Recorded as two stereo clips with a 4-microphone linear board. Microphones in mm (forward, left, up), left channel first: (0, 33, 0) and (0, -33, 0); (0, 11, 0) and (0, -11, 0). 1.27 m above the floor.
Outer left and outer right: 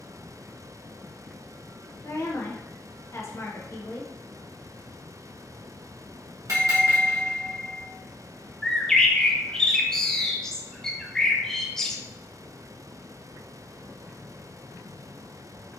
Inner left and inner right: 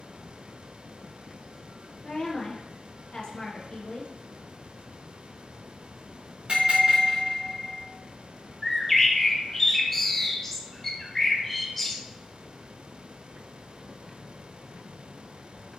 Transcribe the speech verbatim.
Where am I? Asked Margaret feebly.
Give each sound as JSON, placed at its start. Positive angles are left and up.
{"t": 2.0, "sound": "a woman speaking", "side_deg": 45, "distance_m": 1.0}
{"t": 6.5, "sound": "a bell", "side_deg": -55, "distance_m": 1.9}
{"t": 8.6, "sound": "a bird", "side_deg": 10, "distance_m": 0.6}